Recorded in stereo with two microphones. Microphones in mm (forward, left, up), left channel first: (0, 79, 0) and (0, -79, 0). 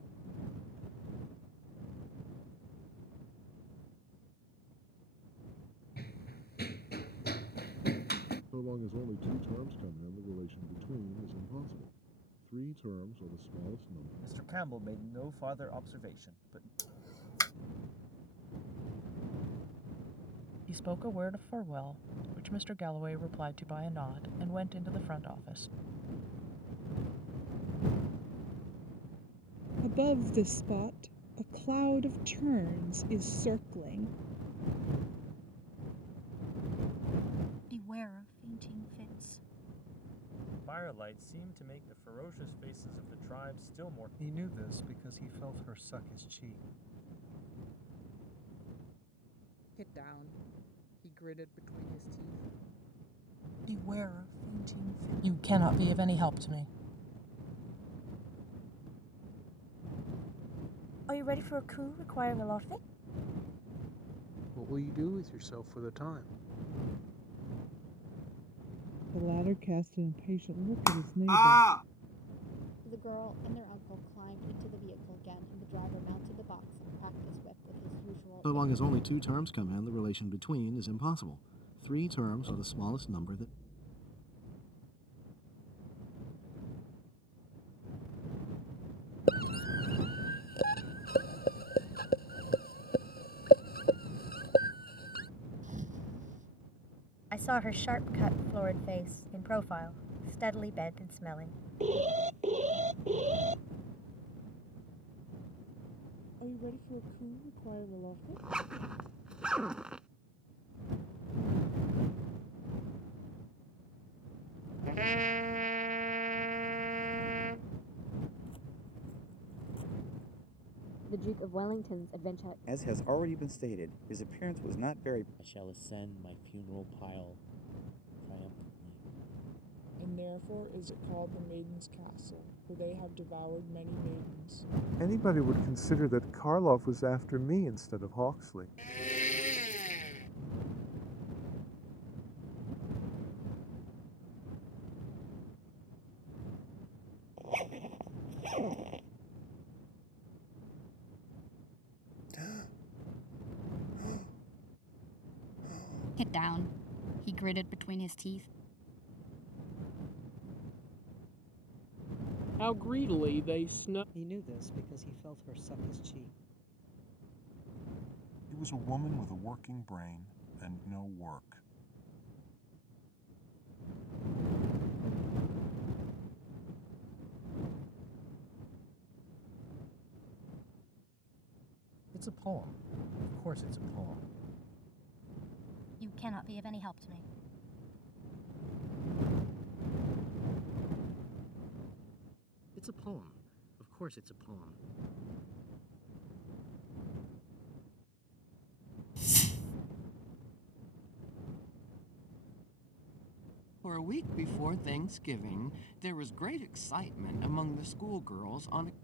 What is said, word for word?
So long as only two terms come in, the relation between is impossible. Three terms are the smallest number. Mister Campbell made no farther observation, but... He spoke a word of farewell, which Mister Galloway replied to by a nod, and went into the front office. Above this spot, a cloud of terns is circling. Beware of fainting fits. Firelight seemed to make the ferocious faces of the tribe still more... He knew this because he felt her suck his cheek. Get down, he gritted between his teeth. Beware of fainting fits. You cannot be of any help to me. Are you ready for a coup requiring a lot of it? What will you do with yourself for the time? The latter cast an impatient look at his neighbor. Ah! The girl and their uncle climbed into the vehicle again, and the driver mounted the box and cracked his whip with his usual... So long as only two terms come in, the relation between is impossible. Three terms are the smallest number that... I saw her sharp-cut, florid face, in profile, steadily bent and smelling. Are you ready for a coup requiring a lot? The Duke of Wellington's adventure. As has already been stated, his appearance was not very... I shall ascend my funeral pile triumphantly. And therefore is it called the Maiden's Castle, for they have devoured many maidens. Anybody would consider that Karloff was after me instead of Hawksley. Get down, he gritted between his teeth. How greedily they snuck. He knew this because he felt her suck his cheek. He was a woman with a working brain and no work. It's a poem. Of course it's a poem. You cannot be of any help to me. It's a poem. Of course it's a poem. For a week before Thanksgiving, there was great excitement among the schoolgirls on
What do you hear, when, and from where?
6.0 s running footsteps: 80° left; by 8.4 s 90° left
8.5 s a man speaking: 45° right (ahead or behind)
14.2 s a man speaking: 25° right (ahead or behind)
16.8 s a pop: 20° left (ahead or behind)
20.7 s a woman speaking: 10° right (ahead or behind)
29.8 s a woman speaking: 65° right (ahead or behind)
37.7 s a woman speaking: 10° left (ahead or behind)
40.7 s a man speaking: 20° left (ahead or behind)
44.2 s a man speaking: 10° right (ahead or behind)
49.8 s a woman speaking: 85° left
53.7 s a woman speaking: 25° right (ahead or behind)
55.2 s a woman speaking: 30° right (ahead or behind)
61.1 s a woman speaking: 20° left (ahead or behind)
64.5 s a man speaking: 5° right (ahead or behind)
69.1 s a woman speaking: 65° right (ahead or behind)
70.9 s a scream: 20° left (ahead or behind)
72.8 s a woman speaking: 50° left (ahead or behind)
78.4 s a man speaking: 35° left (ahead or behind)
82.5 s an explosion: 30° left (ahead or behind)
89.3 s a scream: 75° left (ahead or behind)
95.6 s a thud: 50° right (ahead or behind)
97.3 s a woman speaking: 10° left (ahead or behind)
101.8 s an alarm: 50° right (ahead or behind)
106.4 s a woman speaking: 60° left (ahead or behind)
108.4 s a zipper: 5° right (ahead or behind)
114.9 s a trumpet: 60° right (ahead or behind)
118.4 s keys jangling: 35° left (ahead or behind)
121.1 s a woman speaking: 40° left (ahead or behind)
122.7 s a man speaking: 55° left (ahead or behind)
125.4 s a man speaking: 30° left (ahead or behind)
130.0 s a woman speaking: 60° right (ahead or behind)
135.0 s a man speaking: 20° left (ahead or behind)
138.8 s a blender: 55° left (ahead or behind)
147.4 s a zipper: 50° right (ahead or behind)
152.3 s a gasp: 60° left (ahead or behind)
156.2 s a woman speaking: 50° left (ahead or behind)
162.6 s a woman speaking: 10° left (ahead or behind)
164.1 s a man speaking: 5° right (ahead or behind)
168.5 s a man speaking: 15° left (ahead or behind)
182.1 s a man speaking: 25° right (ahead or behind)
186.0 s a woman speaking: 5° left (ahead or behind)
192.8 s a man speaking: 5° right (ahead or behind)
199.2 s a whoosh: 50° left (ahead or behind)
203.8 s a woman speaking: 50° left (ahead or behind)